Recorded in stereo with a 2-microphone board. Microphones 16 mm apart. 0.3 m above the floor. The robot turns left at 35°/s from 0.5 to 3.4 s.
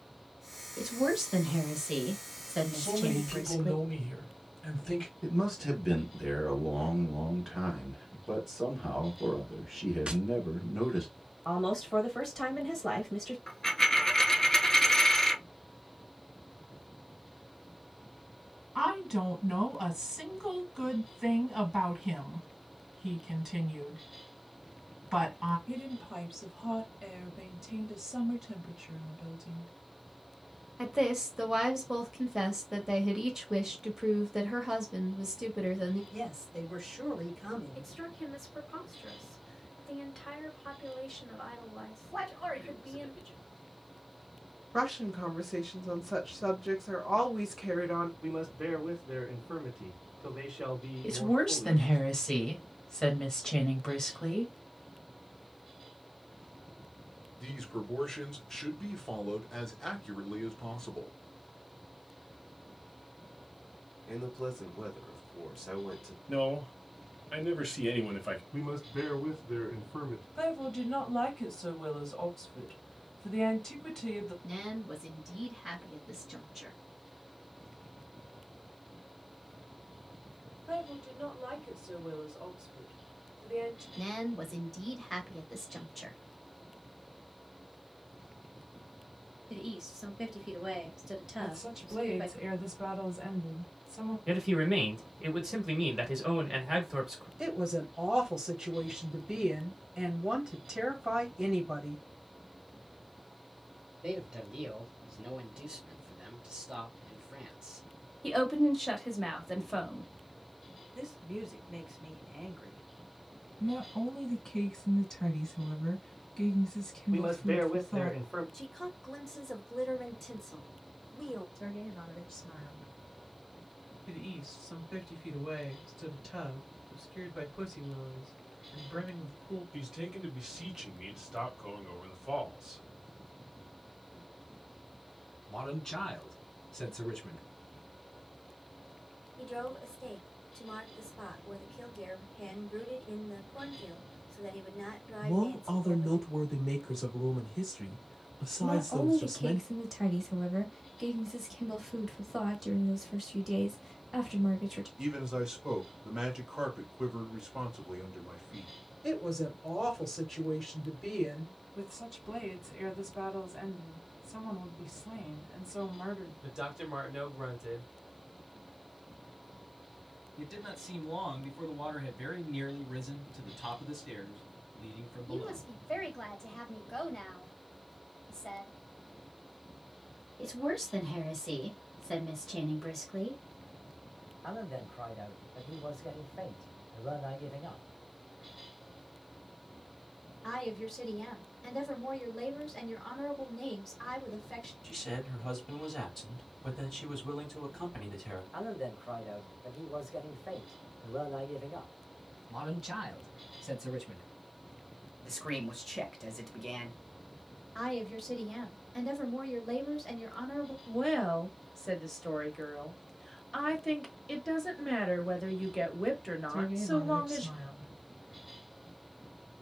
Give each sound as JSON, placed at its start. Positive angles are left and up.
{"t": 0.8, "sound": "a woman speaking", "side_deg": -20, "distance_m": 0.9}
{"t": 2.7, "sound": "a man speaking", "side_deg": 10, "distance_m": 1.9}
{"t": 5.2, "sound": "a man speaking", "side_deg": -10, "distance_m": 1.5}
{"t": 10.1, "sound": "tapping", "side_deg": -85, "distance_m": 0.6}
{"t": 11.4, "sound": "a woman speaking", "side_deg": 25, "distance_m": 1.7}
{"t": 13.5, "sound": "a dropped coin", "side_deg": 25, "distance_m": 0.6}
{"t": 18.8, "sound": "a woman speaking", "side_deg": -15, "distance_m": 2.0}
{"t": 25.7, "sound": "a woman speaking", "side_deg": -10, "distance_m": 1.2}
{"t": 30.8, "sound": "a woman speaking", "side_deg": -25, "distance_m": 1.0}
{"t": 36.1, "sound": "a woman speaking", "side_deg": -5, "distance_m": 1.8}
{"t": 37.8, "sound": "a woman speaking", "side_deg": 20, "distance_m": 1.2}
{"t": 42.1, "sound": "a man speaking", "side_deg": 35, "distance_m": 1.9}
{"t": 44.7, "sound": "a woman speaking", "side_deg": 5, "distance_m": 0.9}
{"t": 48.2, "sound": "a man speaking", "side_deg": -35, "distance_m": 1.2}
{"t": 51.0, "sound": "a woman speaking", "side_deg": 40, "distance_m": 1.1}
{"t": 57.4, "sound": "a man speaking", "side_deg": 30, "distance_m": 1.0}
{"t": 64.1, "sound": "a man speaking", "side_deg": 5, "distance_m": 2.0}
{"t": 66.3, "sound": "a man speaking", "side_deg": 15, "distance_m": 1.0}
{"t": 68.5, "sound": "a man speaking", "side_deg": -5, "distance_m": 2.0}
{"t": 70.3, "sound": "a woman speaking", "side_deg": 30, "distance_m": 1.8}
{"t": 74.4, "sound": "a woman speaking", "side_deg": -20, "distance_m": 2.0}
{"t": 80.7, "sound": "a woman speaking", "side_deg": -40, "distance_m": 1.3}
{"t": 84.0, "sound": "a woman speaking", "side_deg": 15, "distance_m": 0.9}
{"t": 89.5, "sound": "a woman speaking", "side_deg": -20, "distance_m": 1.2}
{"t": 91.4, "sound": "a woman speaking", "side_deg": -15, "distance_m": 1.7}
{"t": 94.3, "sound": "a man speaking", "side_deg": -20, "distance_m": 1.2}
{"t": 97.4, "sound": "a woman speaking", "side_deg": -30, "distance_m": 1.4}
{"t": 104.0, "sound": "a man speaking", "side_deg": -40, "distance_m": 1.1}
{"t": 108.2, "sound": "a woman speaking", "side_deg": 15, "distance_m": 1.0}
{"t": 111.0, "sound": "a woman speaking", "side_deg": -10, "distance_m": 1.7}
{"t": 113.6, "sound": "a woman speaking", "side_deg": 30, "distance_m": 2.0}
{"t": 117.1, "sound": "a man speaking", "side_deg": -35, "distance_m": 1.3}
{"t": 118.5, "sound": "a woman speaking", "side_deg": 20, "distance_m": 1.0}
{"t": 121.5, "sound": "a woman speaking", "side_deg": 10, "distance_m": 2.0}
{"t": 124.1, "sound": "a woman speaking", "side_deg": 10, "distance_m": 2.0}
{"t": 129.7, "sound": "a man speaking", "side_deg": -25, "distance_m": 1.7}
{"t": 135.5, "sound": "a man speaking", "side_deg": 35, "distance_m": 2.0}
{"t": 139.4, "sound": "a woman speaking", "side_deg": 20, "distance_m": 1.4}
{"t": 145.2, "sound": "a woman speaking", "side_deg": 0, "distance_m": 1.2}
{"t": 148.6, "sound": "a woman speaking", "side_deg": -10, "distance_m": 1.3}
{"t": 155.0, "sound": "a man speaking", "side_deg": -35, "distance_m": 1.2}
{"t": 159.0, "sound": "a woman speaking", "side_deg": 25, "distance_m": 1.3}
{"t": 161.8, "sound": "a woman speaking", "side_deg": 0, "distance_m": 1.9}
{"t": 166.4, "sound": "a man speaking", "side_deg": -35, "distance_m": 1.3}
{"t": 170.4, "sound": "a man speaking", "side_deg": 0, "distance_m": 2.0}
{"t": 175.3, "sound": "a woman speaking", "side_deg": 40, "distance_m": 1.2}
{"t": 180.4, "sound": "a woman speaking", "side_deg": 5, "distance_m": 1.1}
{"t": 184.4, "sound": "a man speaking", "side_deg": 0, "distance_m": 1.3}
{"t": 190.4, "sound": "a woman speaking", "side_deg": 20, "distance_m": 1.3}
{"t": 194.8, "sound": "a man speaking", "side_deg": 20, "distance_m": 2.0}
{"t": 198.5, "sound": "a man speaking", "side_deg": -10, "distance_m": 1.2}
{"t": 202.5, "sound": "a man speaking", "side_deg": -15, "distance_m": 2.5}
{"t": 205.2, "sound": "a man speaking", "side_deg": 15, "distance_m": 1.0}
{"t": 207.8, "sound": "a woman speaking", "side_deg": 20, "distance_m": 0.9}
{"t": 210.9, "sound": "a woman speaking", "side_deg": 20, "distance_m": 0.9}
{"t": 216.5, "sound": "a woman speaking", "side_deg": -15, "distance_m": 2.0}